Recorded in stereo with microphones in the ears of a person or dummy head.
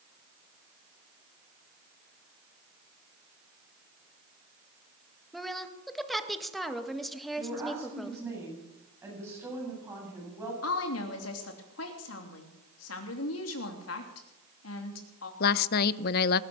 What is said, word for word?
Marilla, look at that big star over Mister You were Harrison's maple asking grove. his name and bestowing upon him wealth. All I know is I slept quite soundly, sounder than usual, in fact, and all- Last night, when I left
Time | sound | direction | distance
5.3 | a woman speaking | centre (ahead or behind) | 1.3 m
7.4 | a woman speaking | 15° right (ahead or behind) | 9 m
10.6 | a woman speaking | 80° left | 2.5 m
15.4 | a woman speaking | 55° left (ahead or behind) | 0.7 m